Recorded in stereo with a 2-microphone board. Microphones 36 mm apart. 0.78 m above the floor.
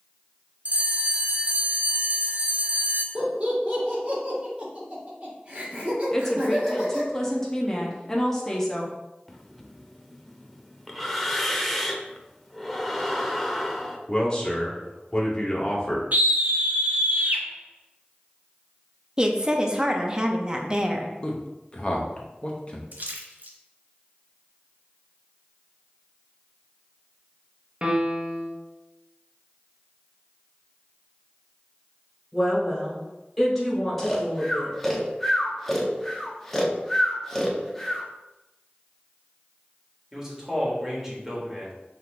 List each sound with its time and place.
0.7 s a bell: 45° right (ahead or behind), 0.6 m
3.1 s laughter: 30° right (ahead or behind), 2 m
6.1 s a woman speaking: 10° left (ahead or behind), 0.8 m
9.3 s breathing: centre (ahead or behind), 0.5 m
14.1 s a man speaking: 25° left (ahead or behind), 1.3 m
16.1 s a scream: 55° right (ahead or behind), 0.8 m
19.2 s a woman speaking: 25° right (ahead or behind), 0.7 m
21.2 s a man speaking: 30° left (ahead or behind), 0.9 m
22.9 s a splash: 55° right (ahead or behind), 0.9 m
27.8 s a piano: 25° right (ahead or behind), 0.8 m
32.3 s a woman speaking: 5° left (ahead or behind), 2.5 m
34.0 s snoring: 10° left (ahead or behind), 0.7 m
40.1 s a man speaking: 15° right (ahead or behind), 1.7 m